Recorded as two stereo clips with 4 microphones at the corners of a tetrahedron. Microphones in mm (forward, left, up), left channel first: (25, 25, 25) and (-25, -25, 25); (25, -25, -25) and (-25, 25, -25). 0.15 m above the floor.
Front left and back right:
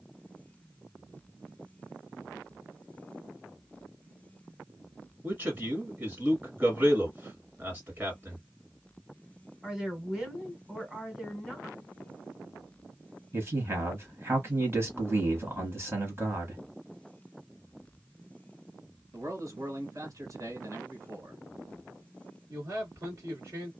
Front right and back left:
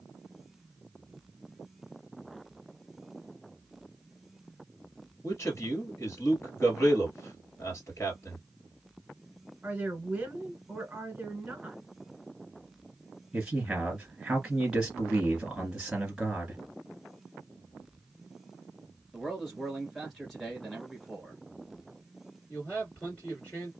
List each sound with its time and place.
5.2 s a man speaking: 80° right, 1.7 m
9.6 s a woman speaking: 160° left, 1.3 m
13.3 s a man speaking: 150° right, 1.6 m
19.1 s a man speaking: 130° right, 1.5 m
22.5 s a man speaking: 100° right, 2 m